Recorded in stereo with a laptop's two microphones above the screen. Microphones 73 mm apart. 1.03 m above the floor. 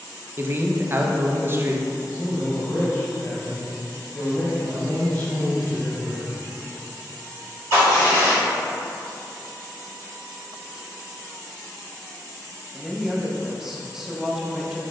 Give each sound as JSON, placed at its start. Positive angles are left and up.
{"t": 0.4, "sound": "a man speaking", "side_deg": -30, "distance_m": 0.5}
{"t": 2.1, "sound": "a man speaking", "side_deg": 15, "distance_m": 1.3}
{"t": 7.7, "sound": "a crack", "side_deg": -40, "distance_m": 1.8}
{"t": 12.7, "sound": "a woman speaking", "side_deg": -5, "distance_m": 0.8}